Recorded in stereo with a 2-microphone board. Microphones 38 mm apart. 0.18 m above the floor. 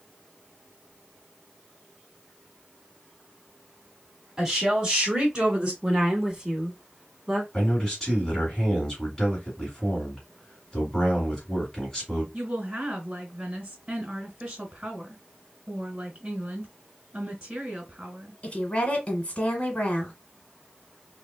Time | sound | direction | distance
4.4 | a woman speaking | 10° right (ahead or behind) | 1.7 m
5.8 | a woman speaking | 20° right (ahead or behind) | 1.1 m
7.5 | a man speaking | 5° left (ahead or behind) | 1.9 m
12.3 | a woman speaking | 30° right (ahead or behind) | 1.3 m
18.4 | a woman speaking | 35° left (ahead or behind) | 1.2 m